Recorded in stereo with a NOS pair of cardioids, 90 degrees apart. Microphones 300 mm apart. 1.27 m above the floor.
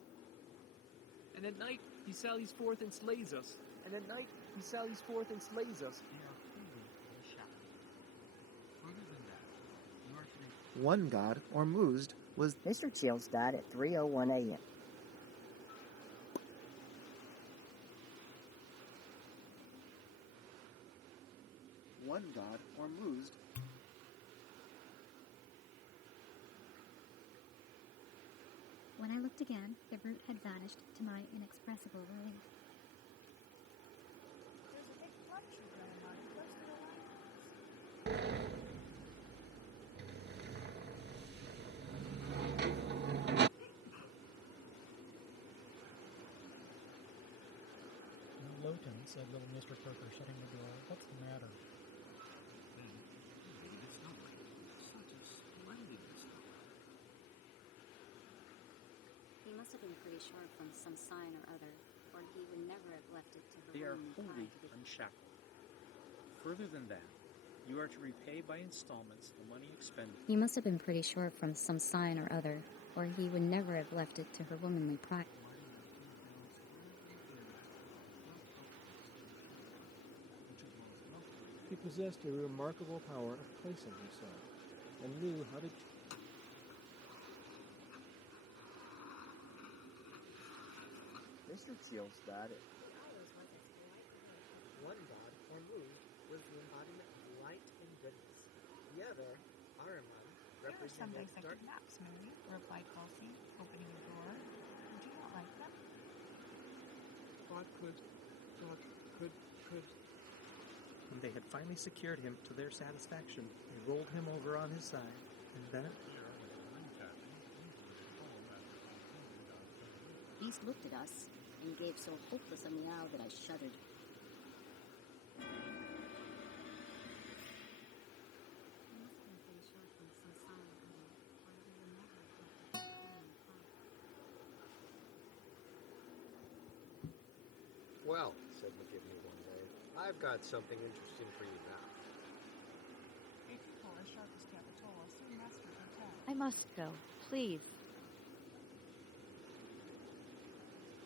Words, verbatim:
And at night, he sallies forth and slays us. And at night, he sallies forth and slays us. They are holy in the shadow. Further than that, you are free. One god, Ormuzd, was... Mister Chills died at three oh one a.m. One god, Ormuzd, When I looked again, the brute had vanished, to my inexpressible relief. There's a big fluctuation going on. Close to the light. Lowton, said little Mister Perker, shutting the door. What's the matter? It's not like such a splendid discovery. He must have been pretty sure from some sign or other, or he would never have left it to the They are wholly unshackled. Further than that, you are to repay by installments the money expended. He must have been pretty sure from some sign or other, or he would never have left it to her womanly pride. He possessed a remarkable power of placing himself, and knew how to... Mister Chills died at... One god, Ormuzd, was the embodiment of light and goodness. The other, Ahriman, represented some dark... maps, Mary, replied Kelsey, opening the door. Would you not like them? God could... God could... could... When they had finally secured him to their satisfaction, they rolled him over on his side, and then... Beast looked at us and gave so hopeless a meow that I shuddered. Well, said McGivney one day, I've got something interesting for you now. I must go, please.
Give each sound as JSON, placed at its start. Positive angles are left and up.
{"t": 1.3, "sound": "a man speaking", "azimuth_deg": 60}
{"t": 3.8, "sound": "a man speaking", "azimuth_deg": -10}
{"t": 6.1, "sound": "a man speaking", "azimuth_deg": 60}
{"t": 10.8, "sound": "a man speaking", "azimuth_deg": -50}
{"t": 12.7, "sound": "a man speaking", "azimuth_deg": 10}
{"t": 16.4, "sound": "a pop", "azimuth_deg": 35}
{"t": 22.0, "sound": "a man speaking", "azimuth_deg": 55}
{"t": 23.6, "sound": "a pop", "azimuth_deg": 65}
{"t": 29.0, "sound": "a woman speaking", "azimuth_deg": 50}
{"t": 34.7, "sound": "a woman speaking", "azimuth_deg": 70}
{"t": 38.1, "sound": "a sliding door", "azimuth_deg": -35}
{"t": 43.6, "sound": "a sneeze", "azimuth_deg": 55}
{"t": 48.4, "sound": "a man speaking", "azimuth_deg": 45}
{"t": 52.8, "sound": "a man speaking", "azimuth_deg": 60}
{"t": 59.5, "sound": "a woman speaking", "azimuth_deg": 60}
{"t": 63.7, "sound": "a man speaking", "azimuth_deg": 40}
{"t": 70.3, "sound": "a woman speaking", "azimuth_deg": 30}
{"t": 75.3, "sound": "a man speaking", "azimuth_deg": 55}
{"t": 81.7, "sound": "a man speaking", "azimuth_deg": 0}
{"t": 85.9, "sound": "keys jangling", "azimuth_deg": 65}
{"t": 91.5, "sound": "a man speaking", "azimuth_deg": 10}
{"t": 92.8, "sound": "a woman speaking", "azimuth_deg": 65}
{"t": 94.7, "sound": "a man speaking", "azimuth_deg": 40}
{"t": 100.7, "sound": "a woman speaking", "azimuth_deg": 65}
{"t": 107.5, "sound": "a woman speaking", "azimuth_deg": 65}
{"t": 111.1, "sound": "a man speaking", "azimuth_deg": 45}
{"t": 116.1, "sound": "a man speaking", "azimuth_deg": 65}
{"t": 120.4, "sound": "a woman speaking", "azimuth_deg": 60}
{"t": 125.3, "sound": "a chime", "azimuth_deg": 40}
{"t": 128.9, "sound": "a woman speaking", "azimuth_deg": 60}
{"t": 132.7, "sound": "a guitar", "azimuth_deg": 15}
{"t": 136.4, "sound": "footsteps", "azimuth_deg": 50}
{"t": 138.0, "sound": "a man speaking", "azimuth_deg": 60}
{"t": 143.5, "sound": "a woman speaking", "azimuth_deg": 70}
{"t": 146.3, "sound": "a woman speaking", "azimuth_deg": 5}